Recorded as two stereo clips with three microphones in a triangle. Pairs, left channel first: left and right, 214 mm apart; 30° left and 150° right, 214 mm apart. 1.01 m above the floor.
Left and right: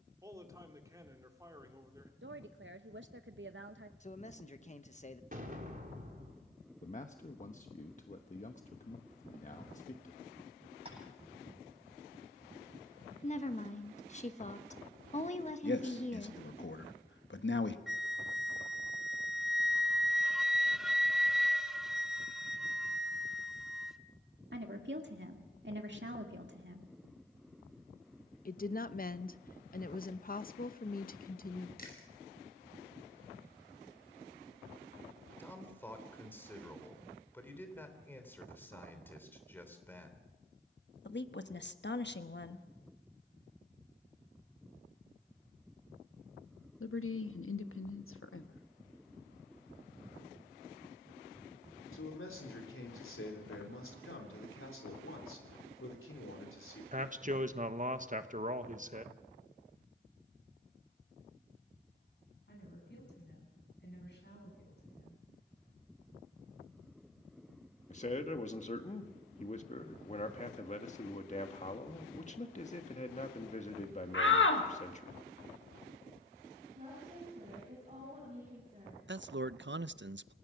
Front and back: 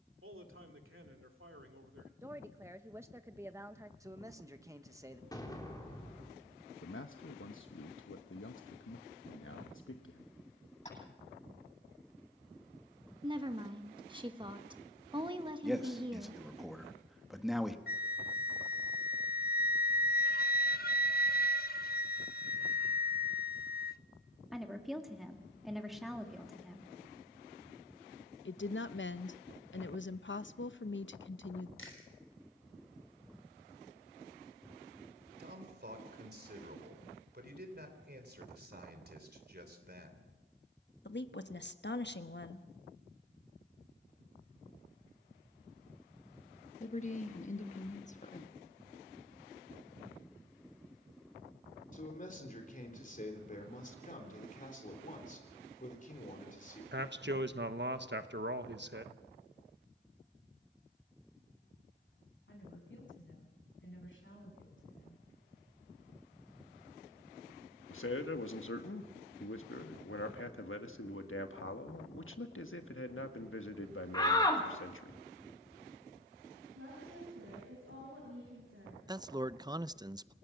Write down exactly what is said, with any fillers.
All the time the cannon are firing over there. Dory declared he wished there could be a Valentine. So a messenger came to say that the master wants you to let the youngster come up. Now speak to him. Never mind, she thought. Only let him yes, be here. Yes, answered the reporter. But now he... I never appealed to him. I never shall appeal to him. It did not mend, and it was impossible for me to continue. Tom thought considerable, but he did not answer the scientist just then. The leap was an astonishing one. Liberty and independence for Earth. So a messenger came to say the bear must come to the castle at once, for the king wanted to see. Perhaps Joe is not lost after all, he said. I never appealed to him. I never shall appeal to him. He said I wasn't certain, he whispered, when our path had led us into a damp hollow, which looked as if it had not been visited by man for centuries. That's Lord Conniston's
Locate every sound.
0.2 s a man speaking: 165° right, 2 m
2.2 s a woman speaking: 70° right, 0.7 m
4.0 s a man speaking: 140° left, 1.2 m
5.3 s an explosion: 40° right, 3.5 m
6.8 s a man speaking: 40° left, 0.9 m
10.8 s tapping: 30° right, 9.5 m
13.2 s a woman speaking: 145° left, 1.3 m
15.6 s a man speaking: 120° left, 1.3 m
17.9 s a flute: straight ahead, 0.7 m
24.5 s a woman speaking: 60° right, 2 m
28.4 s a woman speaking: 50° left, 0.6 m
31.8 s chewing: 45° left, 5.5 m
35.4 s a man speaking: 170° left, 3 m
41.0 s a woman speaking: 60° left, 1.2 m
46.8 s a woman speaking: 85° left, 1.1 m
51.9 s a man speaking: 80° left, 3.5 m
56.9 s a man speaking: 135° right, 1.1 m
62.5 s a woman speaking: 55° left, 9 m
67.9 s a man speaking: 35° left, 1.6 m
74.1 s a shout: 100° left, 1.4 m
76.8 s a woman speaking: 150° right, 8 m
79.1 s a man speaking: 80° right, 0.5 m